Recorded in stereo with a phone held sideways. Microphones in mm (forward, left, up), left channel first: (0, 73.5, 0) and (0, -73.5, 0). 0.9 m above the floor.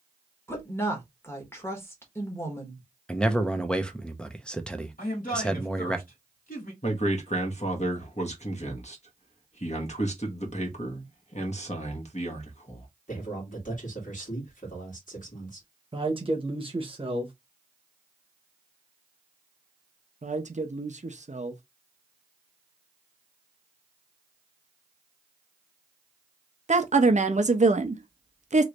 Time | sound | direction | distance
0.5 | a woman speaking | 15° left (ahead or behind) | 1.3 m
3.1 | a man speaking | 5° left (ahead or behind) | 0.6 m
5.0 | a man speaking | 70° left (ahead or behind) | 2.5 m
6.8 | a man speaking | 50° left (ahead or behind) | 1.1 m
13.1 | a man speaking | 60° left (ahead or behind) | 2.0 m
15.9 | a man speaking | 35° right (ahead or behind) | 1.0 m
20.2 | a man speaking | 55° right (ahead or behind) | 0.7 m
26.7 | a woman speaking | 55° right (ahead or behind) | 0.7 m